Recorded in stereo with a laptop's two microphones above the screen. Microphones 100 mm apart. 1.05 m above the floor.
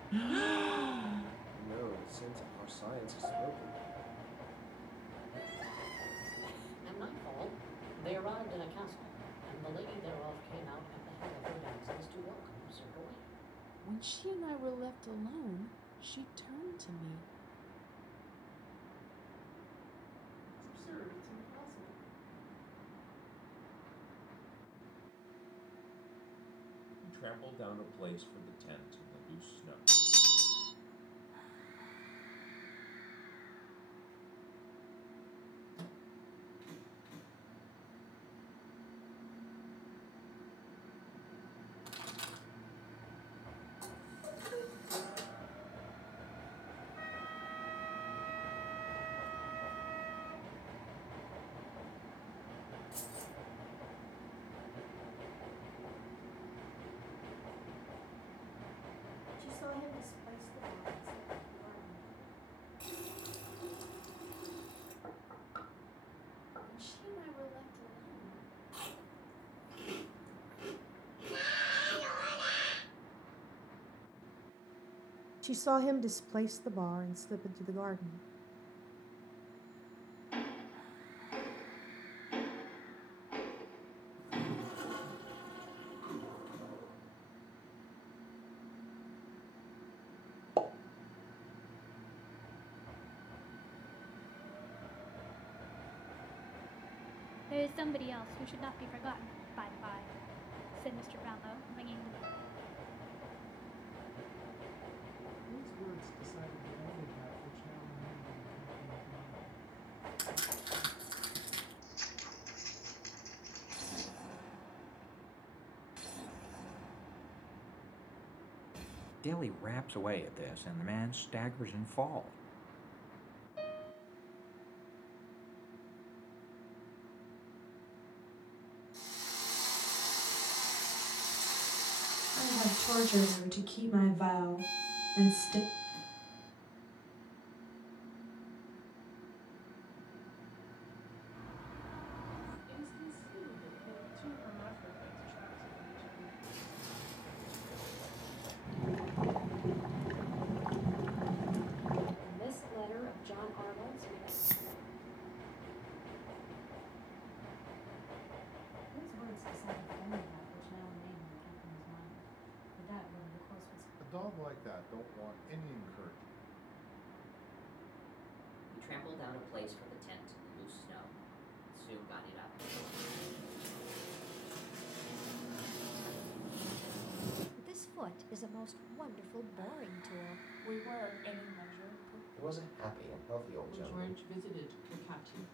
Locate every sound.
0.1 s a gasp: 5° left (ahead or behind), 0.5 m
1.5 s a man speaking: 85° right, 1.4 m
3.2 s a piano: 30° right (ahead or behind), 3 m
5.3 s crying: 65° right (ahead or behind), 3.5 m
6.8 s a man speaking: 10° right (ahead or behind), 4 m
13.8 s a woman speaking: 55° right (ahead or behind), 0.6 m
20.6 s a woman speaking: 10° left (ahead or behind), 5.5 m
27.0 s a man speaking: 55° left (ahead or behind), 1.0 m
29.9 s a bell: 15° left (ahead or behind), 0.6 m
35.8 s a microwave: 40° right (ahead or behind), 1.1 m
41.9 s a pop: 80° right, 2.5 m
43.8 s a chime: 30° right (ahead or behind), 1.5 m
47.0 s a flute: 35° left (ahead or behind), 3.5 m
52.9 s keys jangling: 5° left (ahead or behind), 3 m
59.4 s a woman speaking: 30° right (ahead or behind), 2.5 m
62.8 s a running tap: 55° left (ahead or behind), 1.5 m
65.0 s knocking: 40° left (ahead or behind), 2.5 m
66.6 s a woman speaking: 5° right (ahead or behind), 4.5 m
68.7 s chewing: 10° right (ahead or behind), 4 m
71.3 s a shout: 5° left (ahead or behind), 5.5 m
75.4 s a woman speaking: 35° right (ahead or behind), 0.6 m
80.3 s ticking: 15° left (ahead or behind), 0.7 m
84.2 s a toilet flushing: 70° right (ahead or behind), 4 m
90.6 s a pop: 85° right, 0.7 m
97.5 s a woman speaking: 10° right (ahead or behind), 0.9 m
102.2 s a piano: 35° right (ahead or behind), 1.4 m
105.5 s a woman speaking: 5° left (ahead or behind), 1.2 m
110.2 s a crack: 75° right (ahead or behind), 2 m
111.8 s scissors: 30° left (ahead or behind), 1.3 m
113.7 s an explosion: 10° right (ahead or behind), 0.9 m
119.2 s a man speaking: 20° left (ahead or behind), 0.7 m
123.6 s a piano: 10° right (ahead or behind), 1.7 m
128.9 s a drill: 40° left (ahead or behind), 4 m
132.3 s a woman speaking: 10° left (ahead or behind), 5.5 m
134.6 s a violin: 20° right (ahead or behind), 0.7 m
141.3 s a bird: 10° left (ahead or behind), 1.8 m
142.7 s a woman speaking: 25° left (ahead or behind), 5.5 m
146.4 s footsteps: 25° left (ahead or behind), 3 m; by 148.6 s 45° left (ahead or behind), 1.5 m
148.7 s boiling: 25° right (ahead or behind), 3 m
152.2 s a woman speaking: 25° left (ahead or behind), 2.5 m
154.3 s a whoosh: 35° right (ahead or behind), 0.6 m
158.9 s a woman speaking: 35° left (ahead or behind), 4 m
164.0 s a man speaking: 20° right (ahead or behind), 1.2 m
168.7 s a man speaking: 20° left (ahead or behind), 4 m
172.6 s footsteps: centre (ahead or behind), 4 m; by 177.5 s 35° right (ahead or behind), 1.4 m
177.6 s a woman speaking: 10° right (ahead or behind), 0.7 m
180.6 s a woman speaking: 75° right (ahead or behind), 3.5 m
182.4 s a man speaking: 5° left (ahead or behind), 5 m
183.7 s a woman speaking: 30° left (ahead or behind), 3 m